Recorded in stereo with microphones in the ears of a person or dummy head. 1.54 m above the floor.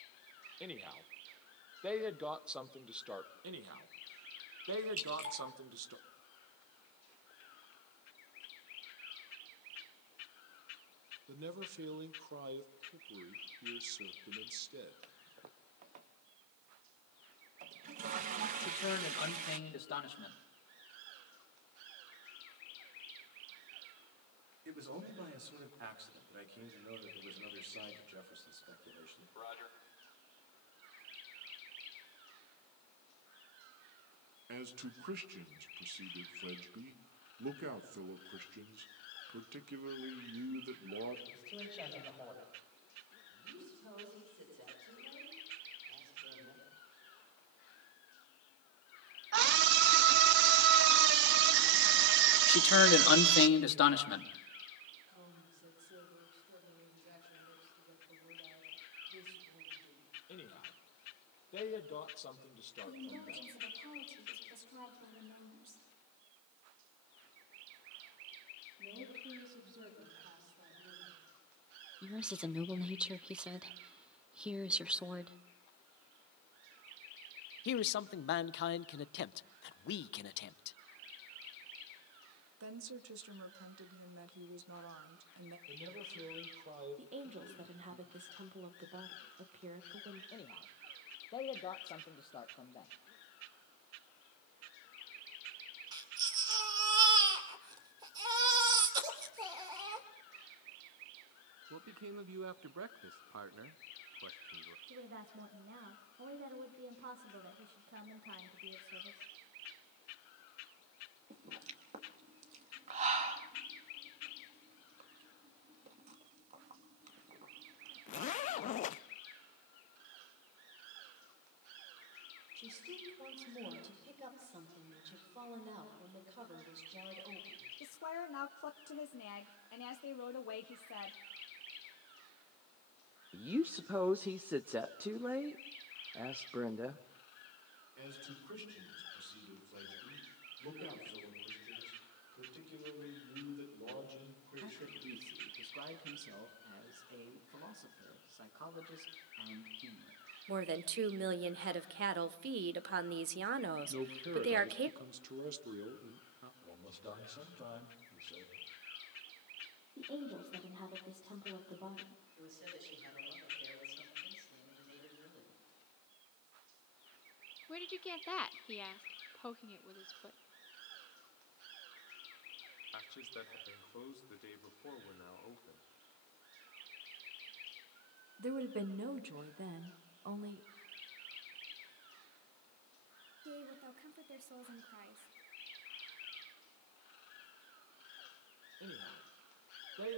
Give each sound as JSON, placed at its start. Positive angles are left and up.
{"t": 0.6, "sound": "a man speaking", "side_deg": -10, "distance_m": 0.9}
{"t": 3.4, "sound": "a man speaking", "side_deg": -85, "distance_m": 1.3}
{"t": 5.0, "sound": "dripping", "side_deg": -45, "distance_m": 5.0}
{"t": 11.3, "sound": "a man speaking", "side_deg": -60, "distance_m": 1.0}
{"t": 15.0, "sound": "a toilet flushing", "side_deg": -40, "distance_m": 0.5}
{"t": 18.6, "sound": "a man speaking", "side_deg": 55, "distance_m": 2.0}
{"t": 24.6, "sound": "a man speaking", "side_deg": -55, "distance_m": 3.0}
{"t": 29.4, "sound": "a man speaking", "side_deg": 40, "distance_m": 4.5}
{"t": 34.5, "sound": "a man speaking", "side_deg": -50, "distance_m": 1.5}
{"t": 41.3, "sound": "a man speaking", "side_deg": 0, "distance_m": 8.0}
{"t": 43.3, "sound": "a woman speaking", "side_deg": -85, "distance_m": 7.5}
{"t": 49.3, "sound": "a scream", "side_deg": -60, "distance_m": 0.7}
{"t": 52.5, "sound": "a man speaking", "side_deg": 65, "distance_m": 2.5}
{"t": 55.1, "sound": "a woman speaking", "side_deg": -70, "distance_m": 6.0}
{"t": 60.3, "sound": "a man speaking", "side_deg": 40, "distance_m": 1.8}
{"t": 62.8, "sound": "a woman speaking", "side_deg": -45, "distance_m": 5.0}
{"t": 68.8, "sound": "a woman speaking", "side_deg": -50, "distance_m": 9.5}
{"t": 72.0, "sound": "a woman speaking", "side_deg": -10, "distance_m": 0.7}
{"t": 77.7, "sound": "a man speaking", "side_deg": 55, "distance_m": 0.7}
{"t": 82.6, "sound": "a woman speaking", "side_deg": -75, "distance_m": 1.2}
{"t": 85.7, "sound": "a man speaking", "side_deg": -50, "distance_m": 4.5}
{"t": 87.0, "sound": "a woman speaking", "side_deg": -35, "distance_m": 1.4}
{"t": 90.3, "sound": "a man speaking", "side_deg": 30, "distance_m": 1.0}
{"t": 95.9, "sound": "a baby crying", "side_deg": -25, "distance_m": 2.5}
{"t": 101.7, "sound": "a man speaking", "side_deg": -75, "distance_m": 0.6}
{"t": 104.9, "sound": "a woman speaking", "side_deg": -55, "distance_m": 1.7}
{"t": 111.3, "sound": "a pop", "side_deg": -35, "distance_m": 1.2}
{"t": 118.1, "sound": "a zipper", "side_deg": 45, "distance_m": 0.6}
{"t": 122.6, "sound": "a woman speaking", "side_deg": -40, "distance_m": 5.5}
{"t": 127.8, "sound": "a woman speaking", "side_deg": 80, "distance_m": 1.2}
{"t": 133.3, "sound": "a woman speaking", "side_deg": -15, "distance_m": 0.6}
{"t": 138.0, "sound": "a man speaking", "side_deg": -60, "distance_m": 7.0}
{"t": 144.6, "sound": "a man speaking", "side_deg": -70, "distance_m": 1.8}
{"t": 150.5, "sound": "a woman speaking", "side_deg": -50, "distance_m": 0.6}
{"t": 153.9, "sound": "a man speaking", "side_deg": -50, "distance_m": 1.2}
{"t": 156.6, "sound": "a man speaking", "side_deg": -15, "distance_m": 3.5}
{"t": 160.0, "sound": "a woman speaking", "side_deg": -20, "distance_m": 2.5}
{"t": 162.3, "sound": "a man speaking", "side_deg": -80, "distance_m": 9.5}
{"t": 167.7, "sound": "a woman speaking", "side_deg": 5, "distance_m": 0.6}
{"t": 172.9, "sound": "a man speaking", "side_deg": 70, "distance_m": 1.7}
{"t": 178.4, "sound": "a woman speaking", "side_deg": -50, "distance_m": 1.1}
{"t": 183.4, "sound": "a woman speaking", "side_deg": -45, "distance_m": 0.9}
{"t": 188.8, "sound": "a man speaking", "side_deg": -80, "distance_m": 1.4}